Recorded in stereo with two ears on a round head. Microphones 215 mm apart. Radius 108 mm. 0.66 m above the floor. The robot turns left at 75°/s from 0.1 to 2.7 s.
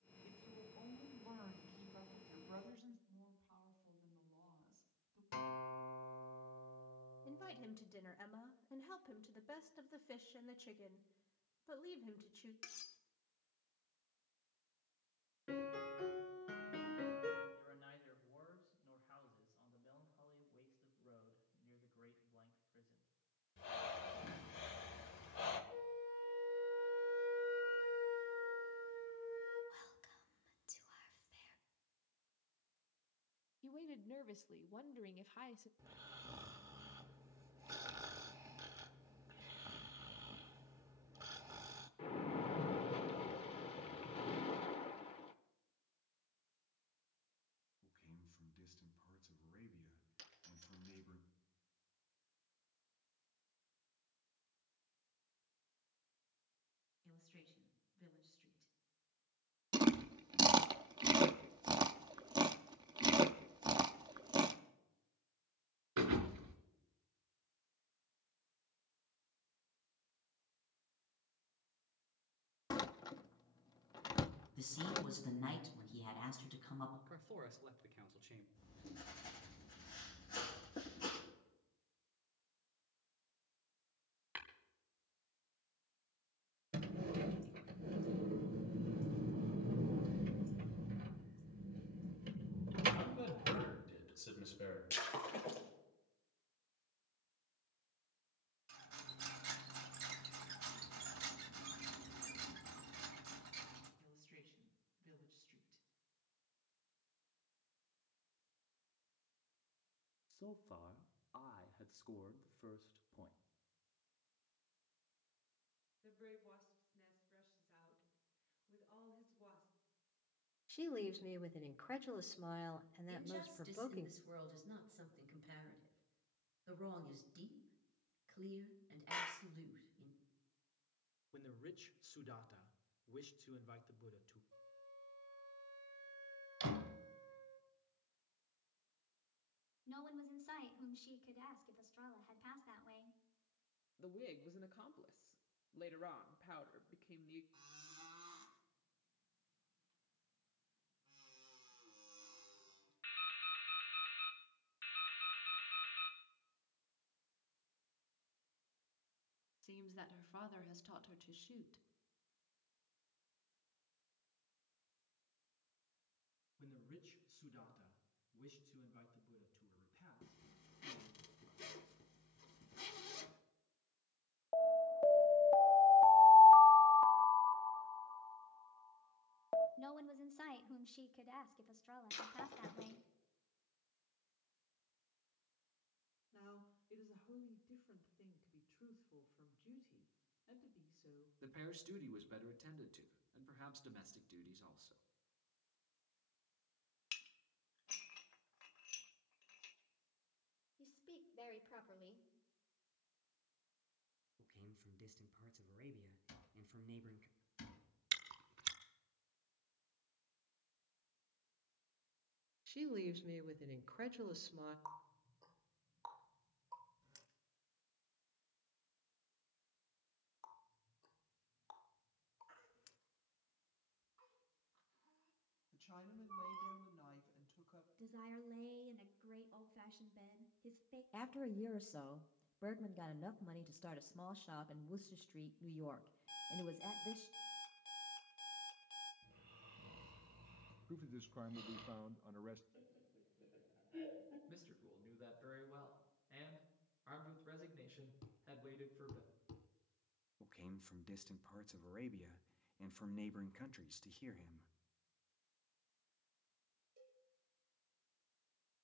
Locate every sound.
0.2 s a woman speaking: 75° left, 2 m; by 3.0 s 105° right, 2 m
3.1 s a woman speaking: 70° right (ahead or behind), 4 m
5.3 s a guitar: 65° left (ahead or behind), 2 m
7.2 s a woman speaking: 10° left (ahead or behind), 1.3 m
12.6 s cutlery clinking: 60° left (ahead or behind), 1.2 m
15.5 s a piano: 5° left (ahead or behind), 7.5 m
17.6 s a man speaking: 60° left (ahead or behind), 3 m
23.6 s breathing: 50° left (ahead or behind), 3 m
25.7 s a flute: 10° left (ahead or behind), 10 m
29.7 s whispering: 55° left (ahead or behind), 2 m
33.6 s a woman speaking: 30° left (ahead or behind), 0.6 m
35.8 s snoring: 15° right (ahead or behind), 0.9 m
42.0 s a splash: 25° left (ahead or behind), 0.9 m
47.8 s a man speaking: 40° left (ahead or behind), 4 m
50.2 s a dropped coin: 55° right (ahead or behind), 4.5 m
57.0 s a woman speaking: centre (ahead or behind), 8.5 m
59.7 s chewing: 20° right (ahead or behind), 0.5 m
66.0 s a thud: 80° right, 4.5 m
72.7 s a door slam: 15° left (ahead or behind), 0.5 m
74.6 s a man speaking: 20° left (ahead or behind), 6.5 m
77.1 s a man speaking: 50° right (ahead or behind), 1.7 m
78.5 s writing: 20° left (ahead or behind), 9.5 m
84.3 s tapping: 10° right (ahead or behind), 2.5 m
86.7 s a sliding door: 40° right (ahead or behind), 1.9 m
92.9 s a man speaking: 25° left (ahead or behind), 9 m
94.9 s breaking glass: 10° left (ahead or behind), 8.5 m
98.7 s cutlery clinking: 80° right, 2 m
104.0 s a woman speaking: 40° right (ahead or behind), 5.5 m
110.3 s a man speaking: 40° left (ahead or behind), 0.8 m
116.0 s a woman speaking: 5° left (ahead or behind), 8.5 m
120.7 s a woman speaking: 10° left (ahead or behind), 1.4 m
123.1 s a woman speaking: 50° right (ahead or behind), 4.5 m
129.1 s a clap: 5° left (ahead or behind), 0.8 m
131.3 s a man speaking: 50° left (ahead or behind), 1.3 m
134.5 s a flute: 70° right (ahead or behind), 1.8 m
136.6 s a door slam: 80° right, 2 m
139.9 s a woman speaking: 70° left (ahead or behind), 2.5 m
144.0 s a woman speaking: 40° left (ahead or behind), 0.9 m
147.5 s a squeak: 20° right (ahead or behind), 3.5 m
153.0 s dripping: 15° left (ahead or behind), 2.5 m
159.6 s a woman speaking: 55° left (ahead or behind), 1.6 m
166.6 s a man speaking: 45° left (ahead or behind), 6 m
170.2 s a zipper: 40° left (ahead or behind), 1.3 m
174.5 s an alarm: 15° left (ahead or behind), 0.9 m
179.8 s a woman speaking: centre (ahead or behind), 1.0 m
182.1 s breaking glass: 30° left (ahead or behind), 3.5 m
186.3 s a woman speaking: 60° left (ahead or behind), 1.9 m
191.4 s a man speaking: 60° right (ahead or behind), 1.6 m
197.1 s dishes clattering: 80° left, 1.7 m
200.8 s a woman speaking: 25° left (ahead or behind), 2.5 m
204.4 s a man speaking: 40° right (ahead or behind), 1.3 m
206.3 s an alarm clock: 85° left, 3.5 m
208.1 s chewing: 45° right (ahead or behind), 0.9 m
212.7 s a woman speaking: 40° right (ahead or behind), 1.0 m
214.8 s a running tap: 15° right (ahead or behind), 1.4 m
220.4 s a running tap: 60° left (ahead or behind), 1.0 m
222.5 s a baby crying: 60° right (ahead or behind), 4.5 m
225.7 s a woman speaking: 25° left (ahead or behind), 4.5 m
228.0 s a woman speaking: 40° right (ahead or behind), 1.4 m
231.1 s a woman speaking: 5° left (ahead or behind), 0.8 m
236.3 s an alarm clock: 20° left (ahead or behind), 2.5 m
239.2 s snoring: 40° right (ahead or behind), 6 m
240.9 s a man speaking: 10° right (ahead or behind), 0.5 m
242.7 s laughter: 10° right (ahead or behind), 8 m
244.5 s a man speaking: 5° right (ahead or behind), 8 m
248.2 s a thud: 55° left (ahead or behind), 1.9 m
250.4 s a man speaking: centre (ahead or behind), 0.7 m
257.0 s a cowbell: 40° right (ahead or behind), 6 m